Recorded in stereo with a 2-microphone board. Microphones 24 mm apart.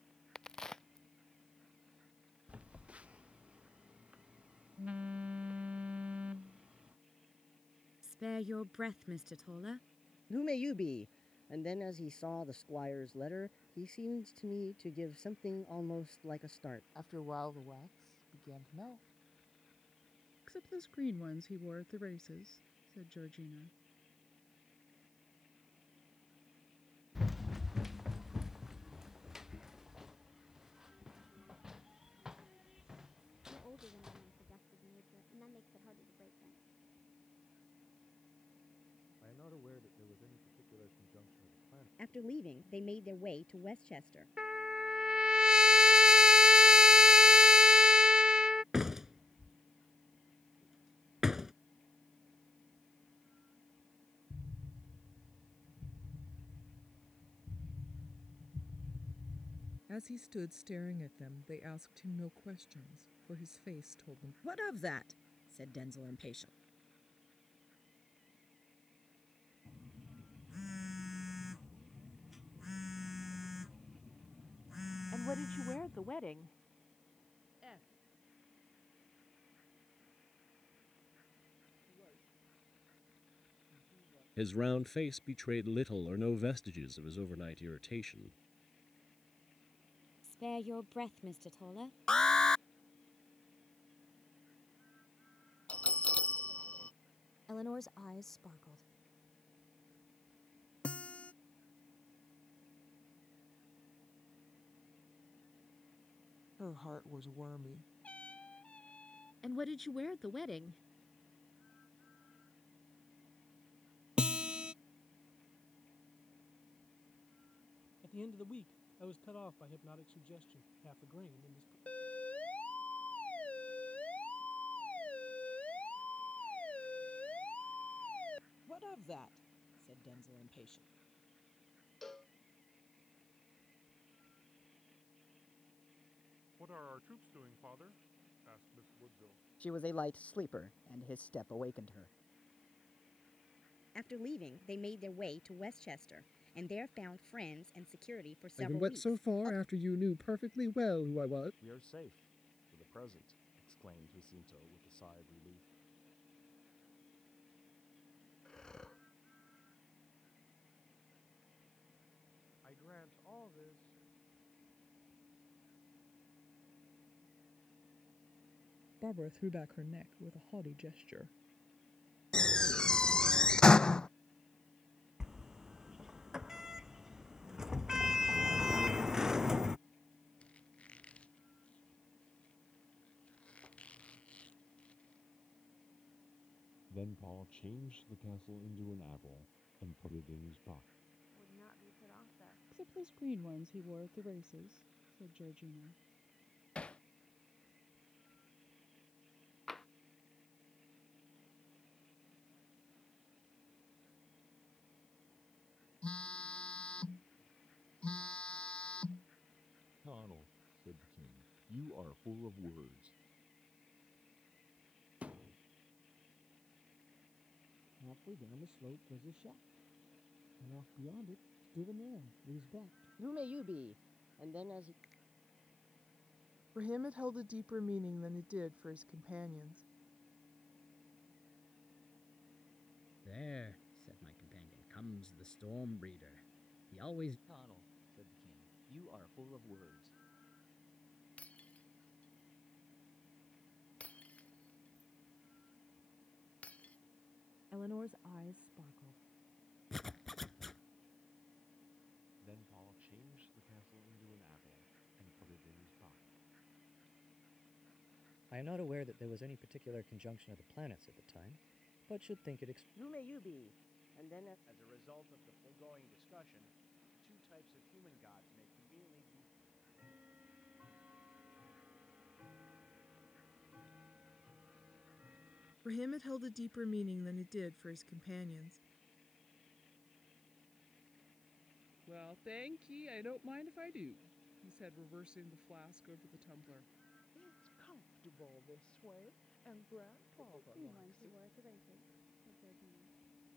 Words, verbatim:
Spare your breath, Mister Toller. Who may you be? And then as he saw the squire's letter, he seemed to me to give something almost like a start. After a while, the wax began to melt. Except those green ones he wore at the races, said Georgina. You're older than them, suggested Major, and that makes it harder to break them. I am not aware that there was any particular conjunction of the planets. After leaving, they made their way to Westchester. As he stood staring at them, they asked him no questions, for his face told them. What of that? Said Denzel impatient. And what did you wear at the wedding? F. His round face betrayed little or no vestiges of his overnight irritation. Spare your breath, Mister Toller. Eleanor's eyes sparkled. Her heart was wormy. And what did you wear at the wedding? At the end of the week, I was cut off by hypnotic suggestion, half a grain in this... What of that? Said Denzel impatient. What are our troops doing, Father? Asked Miss Woodville. She was a light sleeper, and his step awakened her. After leaving, they made their way to Westchester, and there found friends and security for several weeks. I've been wet so far after you knew perfectly well who I was. We are safe, for the present, exclaimed Jacinto with a sigh of relief. I grant all this. Barbara threw back her neck with a haughty gesture. Then Paul changed the castle into an apple and put it in his pocket. Would not be put off there. Except those green ones he wore at the races, said Georgina. Connell, said the king, you are full of words. Halfway down the slope was a shack, and off beyond it stood a man with his back. Who may you be? And then as he... For him it held a deeper meaning than it did for his companions. There, said my companion, comes the storm breeder. He always... Connell, said the king, you are full of words. Eleanor's eyes sparkled. Then Paul changed the castle into an apple and put it in his pocket. I am not aware that there was any particular conjunction of the planets at the time, but should think it... Ex Who may you be? And then... As a result of the foregoing discussion, two types of human gods may conveniently be... For him it held a deeper meaning than it did for his companions. Well, thank ye, I don't mind if I do, he said, reversing the flask over the tumbler. It's comfortable this way, and Grandfather likes it.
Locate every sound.
0.3 s a crack: 25° left (ahead or behind)
2.5 s a phone buzzing: 60° right (ahead or behind)
8.0 s a woman speaking: 20° right (ahead or behind)
10.3 s a man speaking: 35° left (ahead or behind)
16.9 s a woman speaking: 15° left (ahead or behind)
20.5 s a woman speaking: 25° left (ahead or behind)
27.1 s running footsteps: centre (ahead or behind); by 34.5 s 25° right (ahead or behind)
33.5 s a woman speaking: 10° left (ahead or behind)
39.2 s a man speaking: 50° left (ahead or behind)
42.0 s a woman speaking: 40° left (ahead or behind)
44.4 s a trumpet: 35° right (ahead or behind)
48.7 s a door slam: 20° right (ahead or behind)
54.3 s an explosion: 25° right (ahead or behind)
59.9 s a woman speaking: 25° right (ahead or behind)
64.4 s a woman speaking: 15° left (ahead or behind)
69.7 s a phone buzzing: 10° right (ahead or behind)
75.1 s a woman speaking: 40° left (ahead or behind)
77.6 s a woman speaking: 25° right (ahead or behind)
81.8 s a man speaking: 75° left (ahead or behind)
84.4 s a man speaking: 10° left (ahead or behind)
90.2 s a woman speaking: 15° left (ahead or behind)
92.1 s an alarm: 30° left (ahead or behind)
95.7 s a bell: 60° left (ahead or behind)
97.5 s a woman speaking: 15° left (ahead or behind)
100.8 s a guitar: 65° left (ahead or behind)
106.6 s a woman speaking: 10° right (ahead or behind)
108.0 s a trumpet: 60° left (ahead or behind)
109.4 s a woman speaking: 10° left (ahead or behind)
114.2 s a guitar: 45° right (ahead or behind)
118.0 s a man speaking: 50° left (ahead or behind)
121.9 s a siren: 70° left (ahead or behind); by 128.4 s 60° left (ahead or behind)
128.7 s a woman speaking: 20° left (ahead or behind)
132.0 s a cowbell: 15° left (ahead or behind)
136.6 s a man speaking: 80° right
139.6 s a man speaking: 70° left (ahead or behind)
143.9 s a woman speaking: 30° left (ahead or behind)
148.6 s a man speaking: 15° left (ahead or behind)
151.6 s a man speaking: 40° left (ahead or behind)
158.4 s breathing: 30° left (ahead or behind)
162.6 s a man speaking: 60° left (ahead or behind)
169.0 s a woman speaking: 40° right (ahead or behind)
172.3 s a door slam: 35° left (ahead or behind)
175.2 s a sliding door: 25° right (ahead or behind)
180.4 s a squeak: 55° left (ahead or behind)
186.9 s a man speaking: 45° left (ahead or behind)
191.3 s a woman speaking: 80° left
192.7 s a woman speaking: 40° right (ahead or behind)
196.8 s hammering: 50° left (ahead or behind)
199.7 s tapping: 10° left (ahead or behind)
206.0 s a phone buzzing: 50° left (ahead or behind)
210.0 s a man speaking: 60° right (ahead or behind)
215.2 s a thud: 65° right (ahead or behind)
218.0 s a man speaking: 40° right (ahead or behind)
223.2 s a man speaking: 70° right (ahead or behind)
225.0 s a finger snap: 5° right (ahead or behind)
226.8 s a woman speaking: 60° right (ahead or behind)
233.2 s a man speaking: 35° left (ahead or behind)
237.5 s a man speaking: centre (ahead or behind)
241.4 s breaking glass: 75° left (ahead or behind)
247.7 s a woman speaking: 55° right (ahead or behind)
249.9 s a zipper: 15° left (ahead or behind)
252.4 s a man speaking: 75° right (ahead or behind)
258.5 s a man speaking: 40° right (ahead or behind)
263.0 s a man speaking: 75° left (ahead or behind)
264.7 s a man speaking: centre (ahead or behind)
269.6 s ticking: 75° right (ahead or behind)
275.9 s a woman speaking: 5° left (ahead or behind)
282.1 s a woman speaking: 45° right (ahead or behind)
287.4 s a woman speaking: 45° left (ahead or behind)
290.3 s a woman speaking: 65° right (ahead or behind)